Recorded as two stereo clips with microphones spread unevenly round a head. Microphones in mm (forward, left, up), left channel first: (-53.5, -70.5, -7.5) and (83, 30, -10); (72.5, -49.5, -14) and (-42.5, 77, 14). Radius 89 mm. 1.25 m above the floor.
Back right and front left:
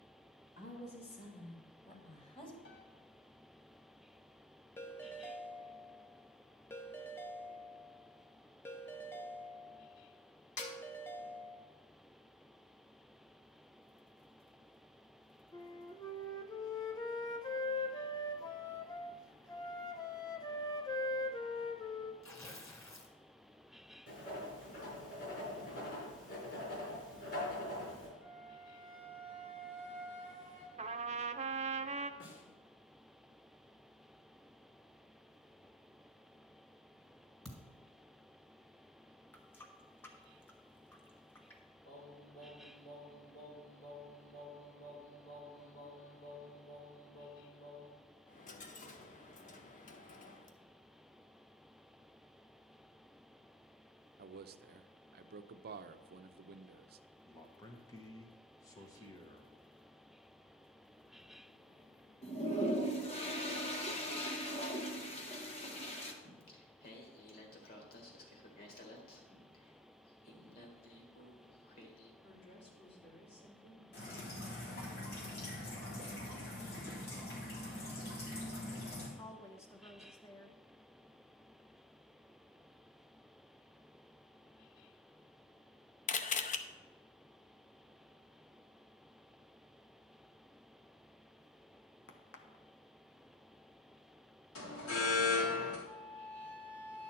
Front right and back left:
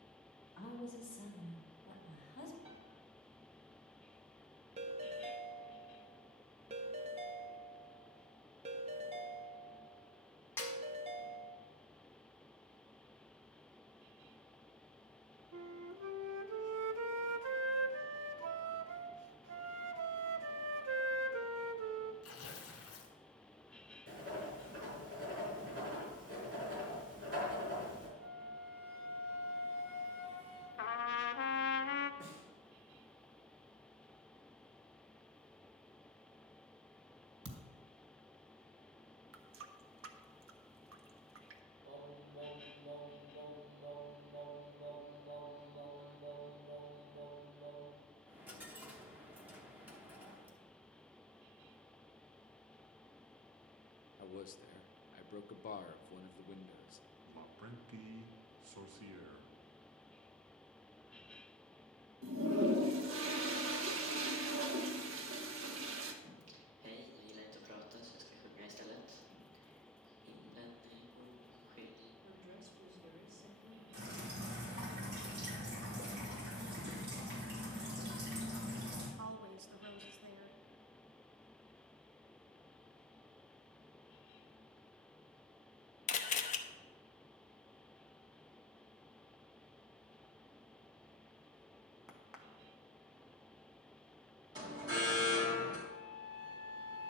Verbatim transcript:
I was a son, but my husband. I was there. I broke a bar of one of the windows. L'apprenti sorcier. Hej, jag gillar inte att prata så jag ska sjunga istället. Himlen är oskyldig. Her dress was very simple. Always the roses there.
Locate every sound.
0.6 s a woman speaking: 120° right, 3 m; by 2.5 s 80° right, 2.5 m
2.6 s a piano: 170° right, 1.8 m
4.8 s a ringtone: 145° left, 0.6 m
10.6 s a snare drum: 130° right, 1.6 m
15.5 s a flute: 145° left, 0.6 m
22.2 s tearing paper: 70° right, 2.0 m
24.1 s writing: 175° left, 4.5 m
28.2 s a flute: 175° right, 2.5 m
30.8 s a trumpet: 20° right, 0.6 m
32.2 s a snare drum: 150° right, 3 m
37.5 s a thud: 130° left, 1.8 m
39.3 s a running tap: 135° left, 0.8 m
41.9 s singing: 170° left, 3 m
48.3 s a dropped coin: 160° right, 0.9 m
54.2 s a man speaking: straight ahead, 0.5 m
57.2 s a man speaking: 145° left, 1.0 m
62.2 s a toilet flushing: 155° left, 1.0 m
66.2 s singing: straight behind, 1.7 m
72.2 s a woman speaking: 175° left, 3 m
73.9 s dripping: 175° left, 3.5 m
79.2 s a woman speaking: 140° left, 1.0 m
86.1 s a camera shutter: 100° right, 0.8 m
92.1 s a crack: 135° right, 1.0 m
94.5 s an alarm: 155° right, 3.5 m
95.9 s a flute: 65° right, 1.4 m